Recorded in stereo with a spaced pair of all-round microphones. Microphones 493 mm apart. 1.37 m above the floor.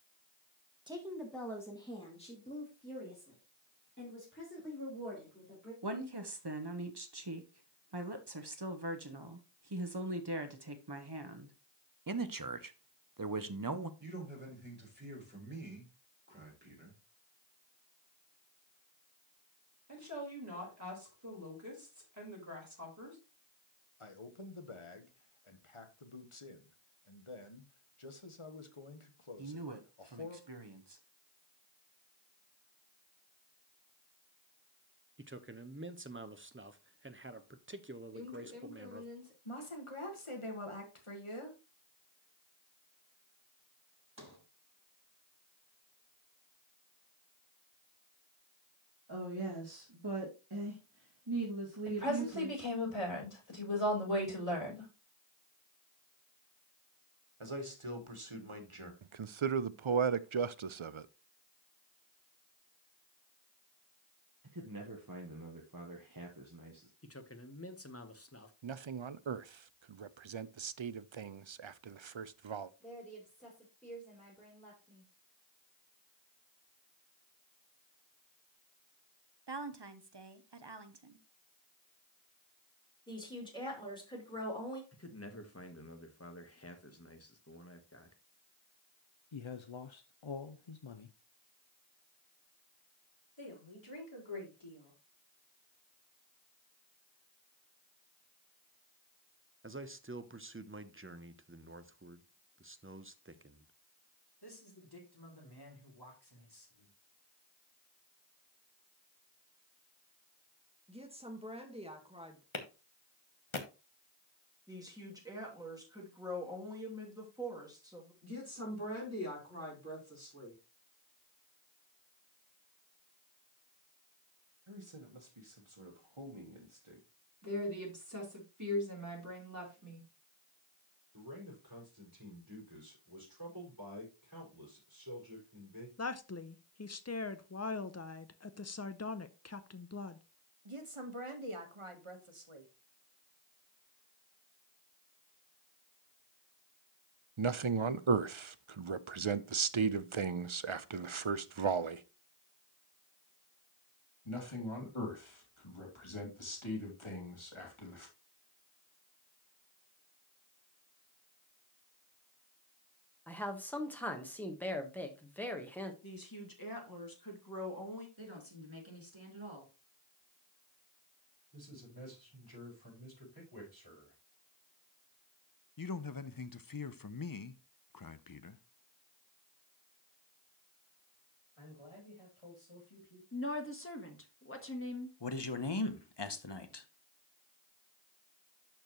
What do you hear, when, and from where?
0.9 s a woman speaking: 10° right (ahead or behind), 1.3 m; by 5.7 s 25° left (ahead or behind), 5 m
5.8 s a woman speaking: 55° right (ahead or behind), 1.0 m
12.1 s a man speaking: 45° right (ahead or behind), 0.7 m
14.0 s a man speaking: 20° right (ahead or behind), 4 m
19.9 s a woman speaking: 35° right (ahead or behind), 4.5 m
24.0 s a man speaking: 80° left, 1.3 m
29.4 s a man speaking: 55° right (ahead or behind), 1.1 m
35.2 s a man speaking: 25° right (ahead or behind), 0.7 m
38.1 s a woman speaking: 30° right (ahead or behind), 4.5 m
39.5 s a woman speaking: 80° left, 1.9 m
44.2 s a sliding door: 30° right (ahead or behind), 1.7 m
49.1 s a woman speaking: 50° right (ahead or behind), 2.5 m
51.9 s a woman speaking: 40° left (ahead or behind), 6 m
57.4 s a man speaking: 80° right, 1.7 m
59.0 s a man speaking: 75° right (ahead or behind), 0.6 m
64.4 s a man speaking: 45° right (ahead or behind), 1.1 m
67.0 s a man speaking: 30° left (ahead or behind), 1.1 m
68.6 s a man speaking: 65° right (ahead or behind), 0.5 m
72.8 s a woman speaking: 5° left (ahead or behind), 3.5 m
79.5 s a woman speaking: 55° right (ahead or behind), 0.9 m
83.1 s a woman speaking: 10° left (ahead or behind), 3 m
84.9 s a man speaking: 30° left (ahead or behind), 1.3 m
89.3 s a man speaking: 70° left (ahead or behind), 0.7 m
93.4 s a woman speaking: 60° left (ahead or behind), 4 m
99.6 s a man speaking: 25° right (ahead or behind), 0.7 m
104.4 s a man speaking: 50° left (ahead or behind), 2.5 m
110.9 s a woman speaking: 10° right (ahead or behind), 1.6 m
112.5 s a clap: 70° left (ahead or behind), 1.2 m
114.7 s a woman speaking: 5° right (ahead or behind), 2.5 m
118.2 s a woman speaking: 30° right (ahead or behind), 4.5 m
124.7 s a man speaking: 80° right, 1.5 m
127.4 s a woman speaking: 35° right (ahead or behind), 4 m
131.1 s a man speaking: 45° right (ahead or behind), 5 m
136.0 s a woman speaking: 35° left (ahead or behind), 0.5 m
140.7 s a woman speaking: 85° right, 1.5 m
147.4 s a man speaking: 70° right (ahead or behind), 0.6 m
154.2 s a man speaking: 75° left (ahead or behind), 2.5 m
163.3 s a man speaking: 5° left (ahead or behind), 1.3 m
166.0 s a woman speaking: 45° left (ahead or behind), 2 m
168.2 s a woman speaking: 65° right (ahead or behind), 3.5 m
171.5 s a man speaking: 45° right (ahead or behind), 5 m
175.8 s a man speaking: 45° left (ahead or behind), 0.6 m
181.6 s a man speaking: 80° left, 3 m
183.3 s a woman speaking: 25° left (ahead or behind), 1.4 m
185.2 s a man speaking: 55° left (ahead or behind), 1.0 m